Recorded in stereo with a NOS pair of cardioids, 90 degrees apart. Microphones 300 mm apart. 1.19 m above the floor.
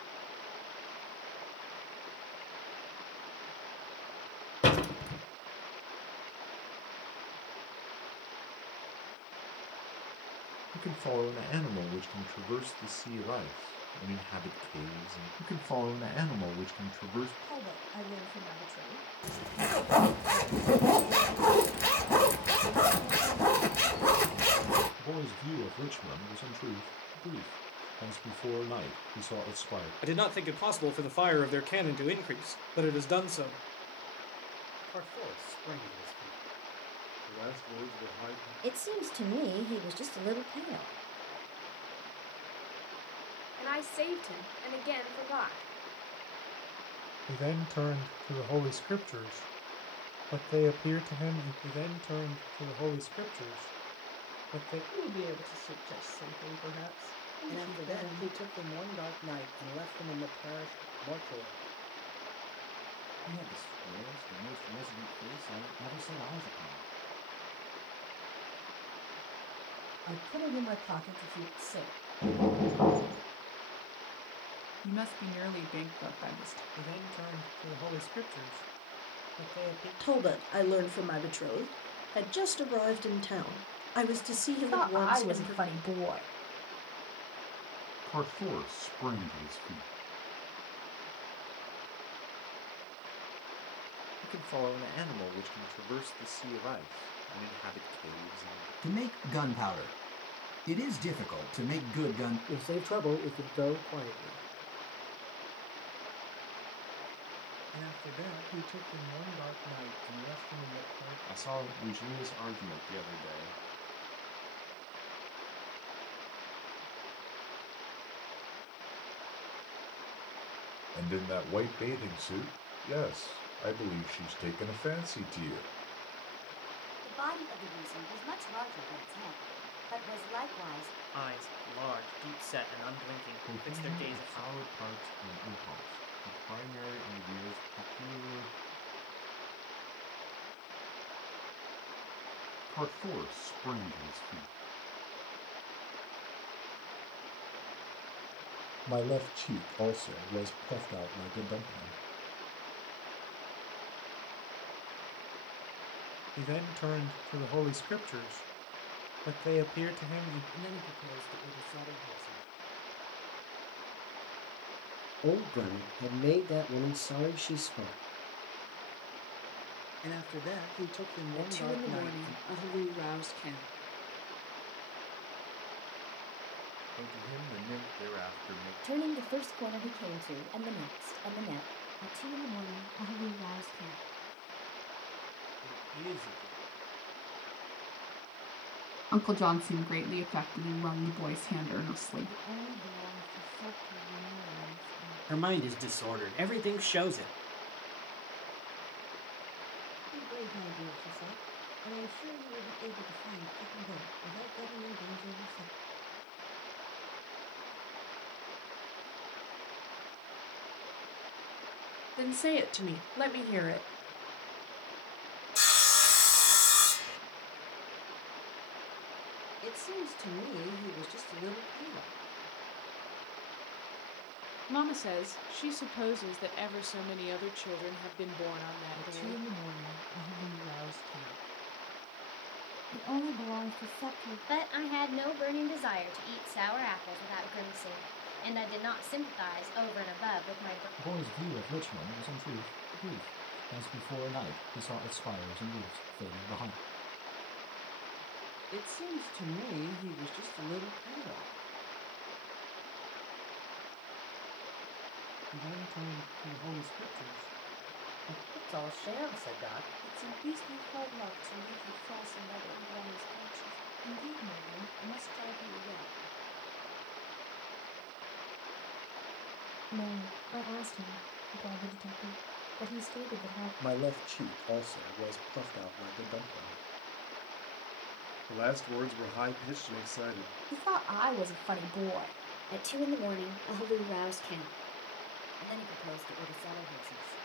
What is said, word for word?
Who can follow an animal which can traverse the sea of ice and inhabit caves? And who can follow an animal which can traverse... Hold up, I learned from The boy's view of Richmond was in truth brief. Once before night, he saw its spire. I did not think it possible for the fire of their cannon to increase, but it has done so. Carthoris sprang to his feet. The last words were high. It seems to me he was just a little pale. And I saved him, and again forgot. He then turned to the Holy Scriptures, but they appeared to him. He then turned to the Holy Scriptures, but they will be able to suggest something, perhaps. And after that, he took them one dark night and left them in the parish of Mortor. He had the squarest, the most resolute face I ever set eyes upon. I put it in my pocket to keep it safe. You must be nearly bankrupt by this time. He then turned to the Holy Scriptures. But they appeared. Talbot, I learned from my betrothed, had just arrived in town. I was to see him at once. I was a funny boy. Carthoris sprang to his feet. You can follow an animal which can traverse the sea of ice and inhabit caves and... To make gunpowder. It is difficult to make good gun... You'll save trouble if you go quietly. And after that, he took them one dark night and left them in the park. I saw Regina's argument the other day. And in that white bathing suit, yes, I believe she's taken a fancy to you. The body of the reason was much larger than its head, but was likewise... Eyes, large, deep-set, and unblinking, fixed their gaze at solid parts and impulse, the primary ideas peculiar... Carthoris sprang to his feet. My left cheek also was puffed out like a dumpling. He then turned to the Holy Scriptures, but they appeared to him, and then he proposed that we decided himself. Old Brennan had made that woman sorry she spoke. And after that, he took them one dark night. At two in the morning, utterly roused camp. And to him the nymph thereafter made... Turning the first corner he came to, and the next, and the next, at two in the morning, utterly roused camp. It is a good. Uncle John seemed greatly affected and wrung the boy's hand earnestly. Her mind is disordered. Everything shows it. And I'm sure you will be able to find Captain Boat without getting in danger yourself. Then say it to me. Let me hear it. It seems to me he was just a little pale. Mama says she supposes that ever so many other children have been born on that day. At two in the morning, utterly roused camp. It only belongs to September. But I had no burning desire to eat sour apples without grimacing, and I did not sympathize over and above with my... The boy's view of Richmond was in truth brief. As before night, he saw its spires and roofs fading behind. It seems to me he was just a little pale. He then turned to the Holy Scriptures. It's all sham, said Doc. It's a beastly hard luck to leave you false and mother and Granny's conscience. Indeed, Miriam, I must drive you away. No, I asked him, replied the detective, but he stated that how... My left cheek also was puffed out like a dumpling. The last words were high-pitched and excited. He thought I was a funny boy. At two in the morning, a hoodoo roused camp. And then he proposed that we would settle horses.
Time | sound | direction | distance
4.6 | a door slam | 25° left | 0.7 m
10.7 | a man speaking | 25° left | 0.8 m
15.4 | a man speaking | 15° left | 0.8 m
17.4 | a woman speaking | 15° left | 0.8 m
19.2 | a zipper | 10° left | 0.7 m
25.0 | a man speaking | 25° left | 0.7 m
30.0 | a man speaking | 35° left | 0.5 m
34.9 | a man speaking | 30° left | 0.6 m
37.3 | a man speaking | 45° left | 0.5 m
38.6 | a woman speaking | 35° right | 0.5 m
43.6 | a woman speaking | 35° left | 0.7 m
47.3 | a man speaking | 15° left | 0.6 m
51.6 | a man speaking | 25° left | 0.6 m
54.9 | a woman speaking | 20° left | 0.8 m
57.5 | a man speaking | 10° left | 0.6 m
63.3 | a man speaking | 15° left | 0.8 m
70.1 | a man speaking | 50° right | 0.6 m
72.2 | knocking | 5° left | 0.8 m
74.8 | a woman speaking | 70° left | 0.7 m
76.8 | a man speaking | 60° left | 0.6 m
80.0 | a woman speaking | 40° left | 0.6 m
84.6 | a woman speaking | straight ahead | 0.6 m
88.1 | a man speaking | 10° left | 0.9 m
94.2 | a man speaking | 65° left | 0.6 m
98.8 | a man speaking | 10° left | 0.9 m
102.5 | a man speaking | 15° left | 0.5 m
107.7 | a man speaking | 65° right | 0.5 m
111.3 | a man speaking | 15° left | 0.9 m
121.0 | a man speaking | 10° left | 0.6 m
127.0 | a woman speaking | straight ahead | 0.6 m
131.1 | a man speaking | 55° left | 0.6 m
133.5 | a man speaking | 15° left | 0.8 m
142.7 | a man speaking | 10° left | 0.9 m
148.9 | a man speaking | 15° left | 0.7 m
156.4 | a man speaking | 55° left | 0.6 m
160.5 | a woman speaking | 30° left | 0.7 m
165.2 | a man speaking | 55° left | 0.6 m
170.0 | a man speaking | 35° left | 0.6 m
171.3 | a woman speaking | 35° left | 0.5 m
177.0 | a man speaking | 50° right | 0.5 m
178.8 | a woman speaking | 25° right | 0.5 m
182.0 | a woman speaking | 15° left | 0.9 m
185.6 | a man speaking | 5° left | 0.7 m
189.1 | a woman speaking | 15° left | 0.9 m
192.3 | a woman speaking | 5° left | 0.7 m
195.3 | a man speaking | 10° right | 0.7 m
200.1 | a woman speaking | 25° left | 0.7 m
212.2 | a woman speaking | 35° left | 0.7 m
215.6 | sawing | 60° left | 0.6 m
219.6 | a woman speaking | 35° left | 0.7 m
224.7 | a woman speaking | 70° left | 0.5 m
228.9 | a woman speaking | 20° left | 0.8 m
232.9 | a woman speaking | 15° left | 0.8 m
234.5 | a woman speaking | 55° left | 0.7 m
241.0 | a man speaking | 15° left | 0.8 m
248.7 | a woman speaking | 5° right | 0.6 m
255.5 | a man speaking | 15° right | 0.6 m
258.6 | a man speaking | straight ahead | 0.6 m
260.0 | a woman speaking | 10° right | 0.6 m
264.0 | a woman speaking | 25° left | 0.7 m
269.9 | a woman speaking | 15° left | 0.7 m
273.8 | a man speaking | 55° left | 0.6 m
278.5 | a man speaking | 50° left | 0.6 m
280.7 | a woman speaking | 15° right | 0.6 m
282.7 | a woman speaking | 20° left | 0.6 m
285.6 | a woman speaking | 45° left | 0.7 m